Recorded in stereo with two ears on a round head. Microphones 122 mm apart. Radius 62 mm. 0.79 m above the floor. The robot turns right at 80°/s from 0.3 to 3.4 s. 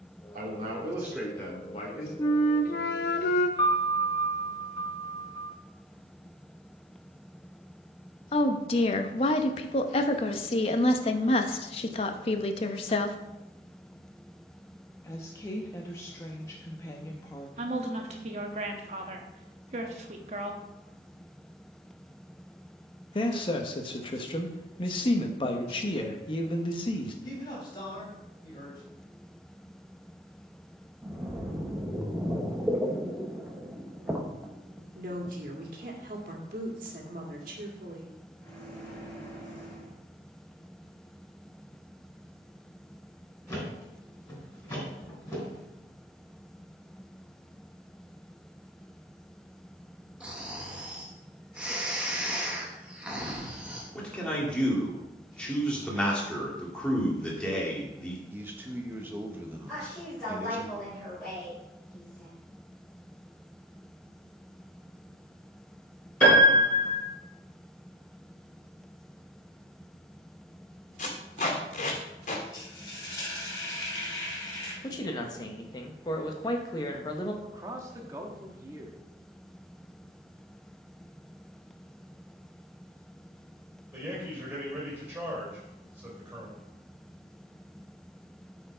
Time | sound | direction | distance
0.3 | a man speaking | 70° right | 2 m
2.2 | a flute | 20° left | 0.6 m
3.6 | a piano | 30° left (ahead or behind) | 1.7 m
8.3 | a woman speaking | 45° left (ahead or behind) | 0.7 m
15.0 | a woman speaking | 20° left (ahead or behind) | 0.7 m
17.6 | a woman speaking | 50° right (ahead or behind) | 1.1 m
23.1 | a man speaking | 40° left (ahead or behind) | 1.0 m
27.2 | a man speaking | 30° left (ahead or behind) | 3.5 m
31.0 | a splash | 10° right (ahead or behind) | 1.0 m
35.0 | a woman speaking | 70° right (ahead or behind) | 1.8 m
38.4 | a microwave | 15° left (ahead or behind) | 3.5 m
43.5 | a thud | 20° left (ahead or behind) | 3.5 m
50.2 | snoring | 10° right (ahead or behind) | 1.3 m
54.0 | a man speaking | 5° left (ahead or behind) | 1.9 m
58.3 | a man speaking | 15° right (ahead or behind) | 0.9 m
59.7 | a woman speaking | 5° left (ahead or behind) | 4 m
66.2 | a piano | 10° left (ahead or behind) | 3 m
71.0 | tape being pulled | 65° left (ahead or behind) | 2 m
72.5 | frying | 25° left (ahead or behind) | 3 m
74.8 | a man speaking | 30° left (ahead or behind) | 0.9 m
77.4 | a man speaking | 20° right (ahead or behind) | 1.0 m
83.9 | a man speaking | 15° right (ahead or behind) | 3.5 m